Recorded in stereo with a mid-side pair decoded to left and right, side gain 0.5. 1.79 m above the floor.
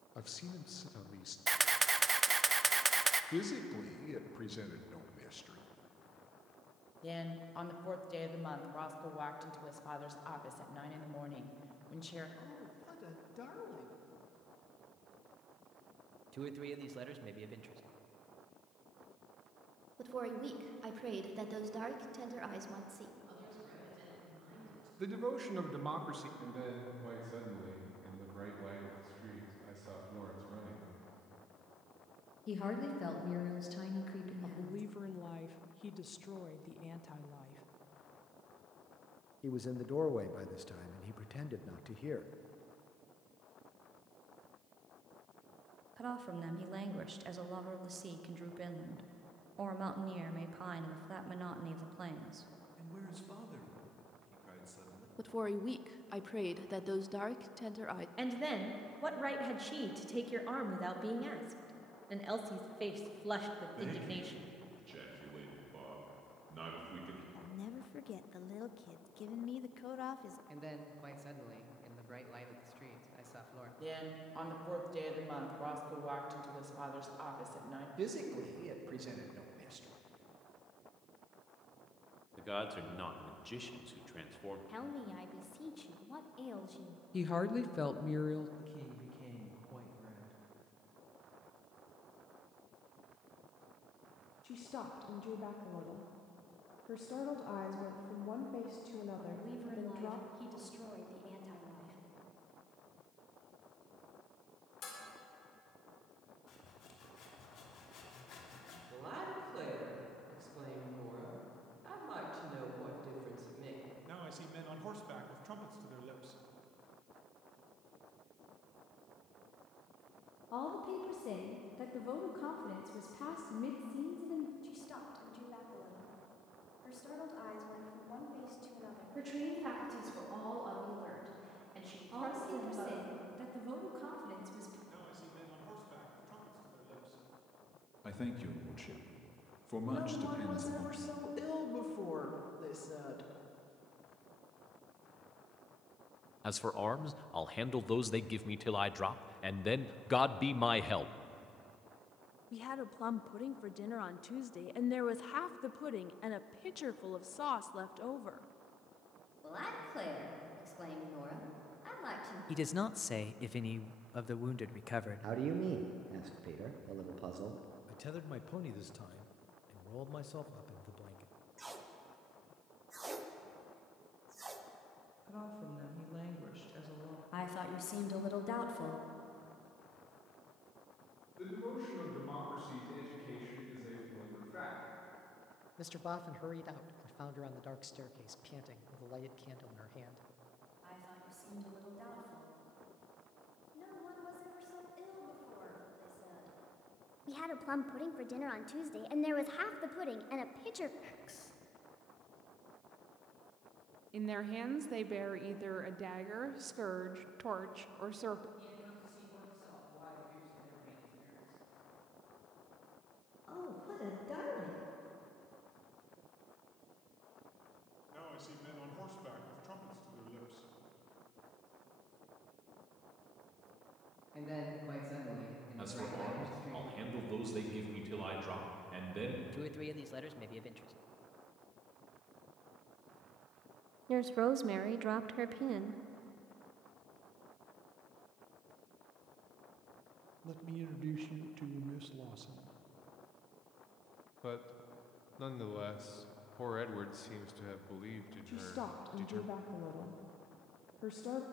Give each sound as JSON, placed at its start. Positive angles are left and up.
{"t": 0.1, "sound": "a man speaking", "azimuth_deg": 55, "distance_m": 1.3}
{"t": 1.5, "sound": "a camera shutter", "azimuth_deg": -20, "distance_m": 0.7}
{"t": 3.3, "sound": "a man speaking", "azimuth_deg": 30, "distance_m": 1.6}
{"t": 7.0, "sound": "a woman speaking", "azimuth_deg": 30, "distance_m": 1.9}
{"t": 12.4, "sound": "a woman speaking", "azimuth_deg": 50, "distance_m": 2.0}
{"t": 16.3, "sound": "a man speaking", "azimuth_deg": -50, "distance_m": 1.1}
{"t": 20.0, "sound": "a woman speaking", "azimuth_deg": -45, "distance_m": 1.8}
{"t": 23.2, "sound": "a woman speaking", "azimuth_deg": -65, "distance_m": 7.0}
{"t": 25.0, "sound": "a man speaking", "azimuth_deg": -35, "distance_m": 1.9}
{"t": 26.4, "sound": "a man speaking", "azimuth_deg": -50, "distance_m": 2.5}
{"t": 32.5, "sound": "a woman speaking", "azimuth_deg": 45, "distance_m": 3.0}
{"t": 34.4, "sound": "a woman speaking", "azimuth_deg": 35, "distance_m": 0.8}
{"t": 39.4, "sound": "a man speaking", "azimuth_deg": 35, "distance_m": 0.7}
{"t": 46.0, "sound": "a woman speaking", "azimuth_deg": -40, "distance_m": 1.3}
{"t": 52.8, "sound": "a man speaking", "azimuth_deg": -15, "distance_m": 2.5}
{"t": 55.2, "sound": "a woman speaking", "azimuth_deg": 10, "distance_m": 0.8}
{"t": 58.2, "sound": "a woman speaking", "azimuth_deg": -10, "distance_m": 2.0}
{"t": 63.8, "sound": "a man speaking", "azimuth_deg": -45, "distance_m": 2.5}
{"t": 67.3, "sound": "a woman speaking", "azimuth_deg": 60, "distance_m": 0.7}
{"t": 70.5, "sound": "a man speaking", "azimuth_deg": -15, "distance_m": 1.9}
{"t": 73.8, "sound": "a woman speaking", "azimuth_deg": -15, "distance_m": 3.5}
{"t": 78.0, "sound": "a man speaking", "azimuth_deg": -55, "distance_m": 2.5}
{"t": 82.4, "sound": "a man speaking", "azimuth_deg": 5, "distance_m": 1.6}
{"t": 84.7, "sound": "a woman speaking", "azimuth_deg": 25, "distance_m": 1.5}
{"t": 87.1, "sound": "a woman speaking", "azimuth_deg": 30, "distance_m": 1.0}
{"t": 88.6, "sound": "a woman speaking", "azimuth_deg": -10, "distance_m": 2.0}
{"t": 94.4, "sound": "a woman speaking", "azimuth_deg": 65, "distance_m": 1.2}
{"t": 99.2, "sound": "a woman speaking", "azimuth_deg": 10, "distance_m": 4.0}
{"t": 104.8, "sound": "dishes clattering", "azimuth_deg": 60, "distance_m": 4.0}
{"t": 106.5, "sound": "sawing", "azimuth_deg": 65, "distance_m": 3.0}
{"t": 108.9, "sound": "a woman speaking", "azimuth_deg": -55, "distance_m": 5.0}
{"t": 114.1, "sound": "a man speaking", "azimuth_deg": -60, "distance_m": 2.0}
{"t": 120.5, "sound": "a woman speaking", "azimuth_deg": 65, "distance_m": 1.4}
{"t": 124.6, "sound": "a woman speaking", "azimuth_deg": 50, "distance_m": 4.0}
{"t": 129.2, "sound": "a woman speaking", "azimuth_deg": -35, "distance_m": 4.0}
{"t": 132.1, "sound": "a woman speaking", "azimuth_deg": -40, "distance_m": 4.0}
{"t": 134.9, "sound": "a man speaking", "azimuth_deg": -35, "distance_m": 4.5}
{"t": 138.0, "sound": "a man speaking", "azimuth_deg": 20, "distance_m": 2.5}
{"t": 139.9, "sound": "a woman speaking", "azimuth_deg": 45, "distance_m": 2.5}
{"t": 146.4, "sound": "a man speaking", "azimuth_deg": 25, "distance_m": 0.6}
{"t": 152.5, "sound": "a woman speaking", "azimuth_deg": 55, "distance_m": 0.5}
{"t": 159.4, "sound": "a woman speaking", "azimuth_deg": 25, "distance_m": 3.5}
{"t": 162.5, "sound": "a man speaking", "azimuth_deg": 35, "distance_m": 0.5}
{"t": 165.2, "sound": "a man speaking", "azimuth_deg": -65, "distance_m": 1.0}
{"t": 167.9, "sound": "a man speaking", "azimuth_deg": 65, "distance_m": 0.6}
{"t": 171.6, "sound": "tape being pulled", "azimuth_deg": -20, "distance_m": 1.4}
{"t": 175.2, "sound": "a woman speaking", "azimuth_deg": 20, "distance_m": 1.8}
{"t": 177.3, "sound": "a woman speaking", "azimuth_deg": 70, "distance_m": 1.4}
{"t": 181.4, "sound": "a man speaking", "azimuth_deg": 35, "distance_m": 6.5}
{"t": 185.8, "sound": "a man speaking", "azimuth_deg": 45, "distance_m": 0.9}
{"t": 190.8, "sound": "a woman speaking", "azimuth_deg": -15, "distance_m": 5.0}
{"t": 193.7, "sound": "a woman speaking", "azimuth_deg": 55, "distance_m": 4.0}
{"t": 197.3, "sound": "a woman speaking", "azimuth_deg": 25, "distance_m": 1.0}
{"t": 201.0, "sound": "whispering", "azimuth_deg": 50, "distance_m": 0.8}
{"t": 204.1, "sound": "a woman speaking", "azimuth_deg": -50, "distance_m": 0.8}
{"t": 208.6, "sound": "a man speaking", "azimuth_deg": 60, "distance_m": 6.5}
{"t": 213.5, "sound": "a woman speaking", "azimuth_deg": 30, "distance_m": 2.5}
{"t": 218.1, "sound": "a man speaking", "azimuth_deg": 0, "distance_m": 4.0}
{"t": 224.3, "sound": "a man speaking", "azimuth_deg": 5, "distance_m": 3.5}
{"t": 225.8, "sound": "a man speaking", "azimuth_deg": -40, "distance_m": 2.5}
{"t": 229.5, "sound": "a man speaking", "azimuth_deg": 20, "distance_m": 0.9}
{"t": 234.1, "sound": "a woman speaking", "azimuth_deg": -65, "distance_m": 0.8}
{"t": 240.4, "sound": "a man speaking", "azimuth_deg": -60, "distance_m": 0.9}
{"t": 244.4, "sound": "a man speaking", "azimuth_deg": 45, "distance_m": 1.3}
{"t": 248.5, "sound": "a woman speaking", "azimuth_deg": 70, "distance_m": 0.9}